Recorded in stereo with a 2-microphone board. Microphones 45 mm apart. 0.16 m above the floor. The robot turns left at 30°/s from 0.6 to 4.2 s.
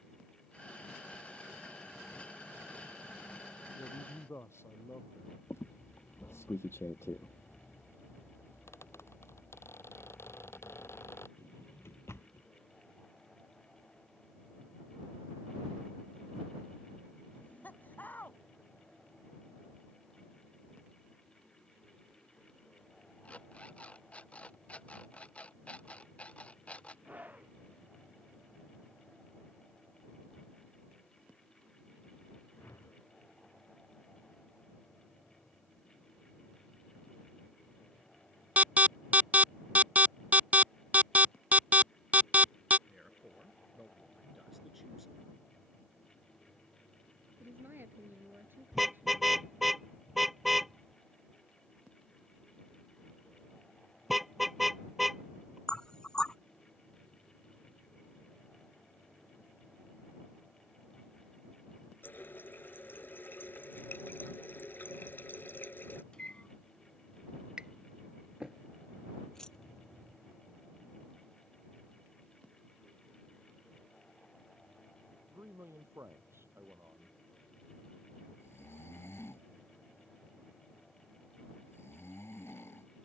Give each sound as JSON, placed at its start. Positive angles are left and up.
{"t": 3.8, "sound": "a man speaking", "side_deg": 60}
{"t": 5.5, "sound": "a squeak", "side_deg": 75}
{"t": 11.4, "sound": "a drawer", "side_deg": 80}
{"t": 17.4, "sound": "laughter", "side_deg": 40}
{"t": 23.2, "sound": "an alarm clock", "side_deg": 25}
{"t": 27.1, "sound": "a scream", "side_deg": -35}
{"t": 32.5, "sound": "a whoosh", "side_deg": 80}
{"t": 38.6, "sound": "an alarm", "side_deg": -35}
{"t": 42.9, "sound": "a man speaking", "side_deg": -5}
{"t": 47.4, "sound": "a woman speaking", "side_deg": -50}
{"t": 48.7, "sound": "a car horn", "side_deg": -5}
{"t": 55.7, "sound": "knocking", "side_deg": 20}
{"t": 62.0, "sound": "a running tap", "side_deg": 50}
{"t": 66.1, "sound": "a microwave", "side_deg": 25}
{"t": 67.6, "sound": "tapping", "side_deg": -20}
{"t": 69.3, "sound": "keys jangling", "side_deg": 15}
{"t": 75.3, "sound": "a man speaking", "side_deg": -75}
{"t": 78.4, "sound": "snoring", "side_deg": 70}